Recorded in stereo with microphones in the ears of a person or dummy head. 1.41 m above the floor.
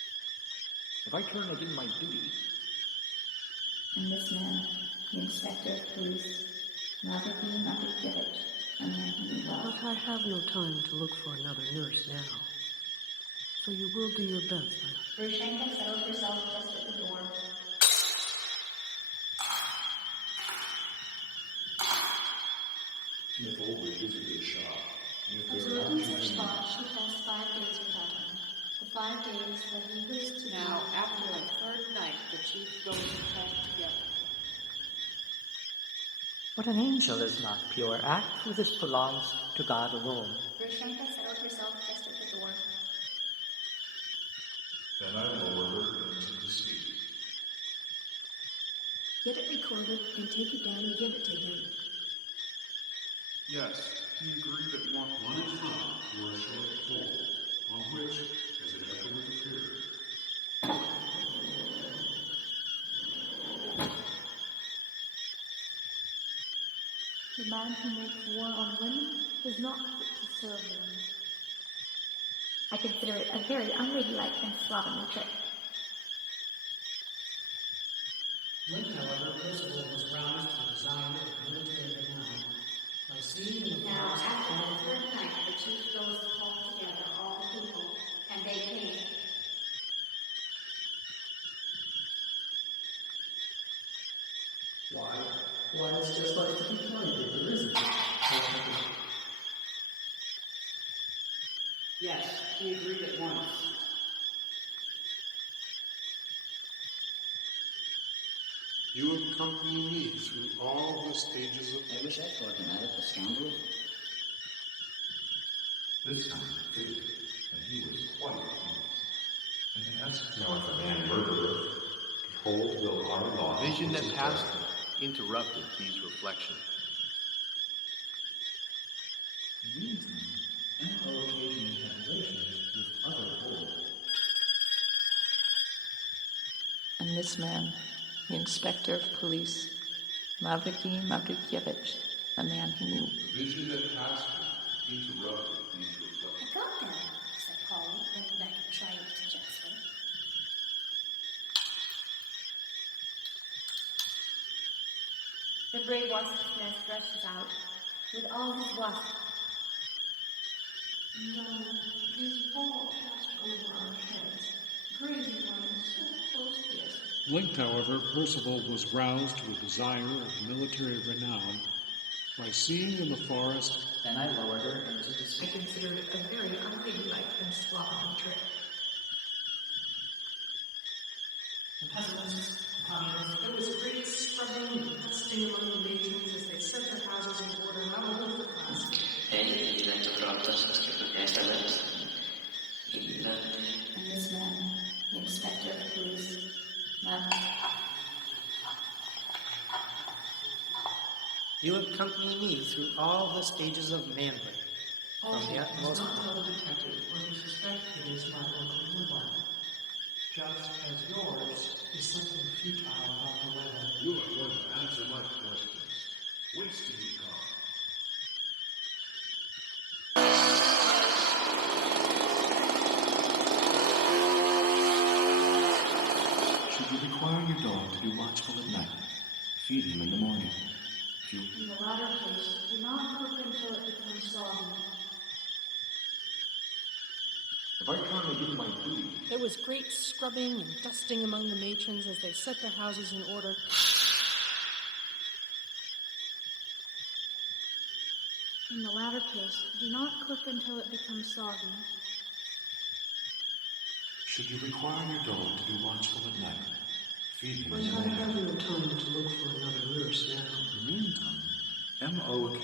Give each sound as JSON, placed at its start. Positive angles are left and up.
{"t": 1.1, "sound": "a man speaking", "side_deg": 40, "distance_m": 0.6}
{"t": 4.0, "sound": "a woman speaking", "side_deg": 55, "distance_m": 1.4}
{"t": 9.6, "sound": "a woman speaking", "side_deg": -10, "distance_m": 0.6}
{"t": 15.2, "sound": "a woman speaking", "side_deg": 0, "distance_m": 5.0}
{"t": 17.8, "sound": "breaking glass", "side_deg": 50, "distance_m": 1.8}
{"t": 19.4, "sound": "a camera shutter", "side_deg": -20, "distance_m": 4.5}
{"t": 23.4, "sound": "a man speaking", "side_deg": -70, "distance_m": 6.0}
{"t": 25.5, "sound": "a woman speaking", "side_deg": -25, "distance_m": 2.5}
{"t": 30.5, "sound": "a woman speaking", "side_deg": -45, "distance_m": 1.3}
{"t": 32.9, "sound": "an explosion", "side_deg": -35, "distance_m": 2.0}
{"t": 36.6, "sound": "a man speaking", "side_deg": 20, "distance_m": 0.7}
{"t": 40.6, "sound": "a woman speaking", "side_deg": -65, "distance_m": 1.8}
{"t": 45.0, "sound": "a man speaking", "side_deg": -50, "distance_m": 2.5}
{"t": 49.2, "sound": "a woman speaking", "side_deg": 70, "distance_m": 1.5}
{"t": 53.5, "sound": "a man speaking", "side_deg": -75, "distance_m": 1.1}
{"t": 55.2, "sound": "a man speaking", "side_deg": 85, "distance_m": 7.0}
{"t": 60.6, "sound": "a sliding door", "side_deg": 10, "distance_m": 1.8}
{"t": 67.4, "sound": "a woman speaking", "side_deg": -15, "distance_m": 0.7}
{"t": 72.7, "sound": "a woman speaking", "side_deg": 10, "distance_m": 1.0}
{"t": 78.7, "sound": "a man speaking", "side_deg": -60, "distance_m": 3.0}
{"t": 83.8, "sound": "a woman speaking", "side_deg": 55, "distance_m": 3.0}
{"t": 94.9, "sound": "a man speaking", "side_deg": 85, "distance_m": 3.5}
{"t": 97.8, "sound": "dishes clattering", "side_deg": -20, "distance_m": 4.5}
{"t": 102.0, "sound": "a man speaking", "side_deg": -25, "distance_m": 3.0}
{"t": 108.9, "sound": "a man speaking", "side_deg": -75, "distance_m": 1.4}
{"t": 111.9, "sound": "a man speaking", "side_deg": 40, "distance_m": 1.6}
{"t": 116.0, "sound": "a man speaking", "side_deg": -10, "distance_m": 5.0}
{"t": 120.3, "sound": "a man speaking", "side_deg": 40, "distance_m": 2.5}
{"t": 123.5, "sound": "a man speaking", "side_deg": 0, "distance_m": 0.8}
{"t": 129.6, "sound": "a man speaking", "side_deg": 70, "distance_m": 5.5}
{"t": 134.1, "sound": "a violin", "side_deg": 35, "distance_m": 0.7}
{"t": 137.0, "sound": "a woman speaking", "side_deg": 0, "distance_m": 0.6}
{"t": 143.2, "sound": "a man speaking", "side_deg": -70, "distance_m": 6.0}
{"t": 146.4, "sound": "a woman speaking", "side_deg": -50, "distance_m": 1.9}
{"t": 151.6, "sound": "a crack", "side_deg": 25, "distance_m": 2.0}
{"t": 155.7, "sound": "a woman speaking", "side_deg": 15, "distance_m": 1.7}
{"t": 161.1, "sound": "a woman speaking", "side_deg": -50, "distance_m": 5.0}
{"t": 167.3, "sound": "a man speaking", "side_deg": 45, "distance_m": 0.6}
{"t": 174.0, "sound": "a man speaking", "side_deg": 25, "distance_m": 2.5}
{"t": 175.4, "sound": "a woman speaking", "side_deg": 70, "distance_m": 3.5}
{"t": 181.8, "sound": "a man speaking", "side_deg": -40, "distance_m": 4.0}
{"t": 183.4, "sound": "a woman speaking", "side_deg": 70, "distance_m": 4.5}
{"t": 188.7, "sound": "singing", "side_deg": -70, "distance_m": 3.0}
{"t": 193.9, "sound": "a woman speaking", "side_deg": -30, "distance_m": 4.5}
{"t": 197.3, "sound": "ticking", "side_deg": 30, "distance_m": 1.6}
{"t": 201.6, "sound": "a man speaking", "side_deg": -65, "distance_m": 0.7}
{"t": 205.2, "sound": "a woman speaking", "side_deg": -85, "distance_m": 6.5}
{"t": 207.9, "sound": "a woman speaking", "side_deg": -80, "distance_m": 4.0}
{"t": 214.0, "sound": "a man speaking", "side_deg": 25, "distance_m": 2.5}
{"t": 220.2, "sound": "a drill", "side_deg": -50, "distance_m": 1.2}
{"t": 226.7, "sound": "a man speaking", "side_deg": 50, "distance_m": 1.0}
{"t": 231.5, "sound": "a woman speaking", "side_deg": -25, "distance_m": 4.0}
{"t": 237.8, "sound": "a man speaking", "side_deg": -5, "distance_m": 1.4}
{"t": 239.3, "sound": "a woman speaking", "side_deg": -25, "distance_m": 0.5}
{"t": 243.7, "sound": "a drill", "side_deg": -30, "distance_m": 5.5}
{"t": 248.7, "sound": "a woman speaking", "side_deg": 15, "distance_m": 0.7}
{"t": 254.3, "sound": "a man speaking", "side_deg": -45, "distance_m": 1.7}
{"t": 257.7, "sound": "a woman speaking", "side_deg": 5, "distance_m": 3.0}
{"t": 260.7, "sound": "a man speaking", "side_deg": 15, "distance_m": 1.3}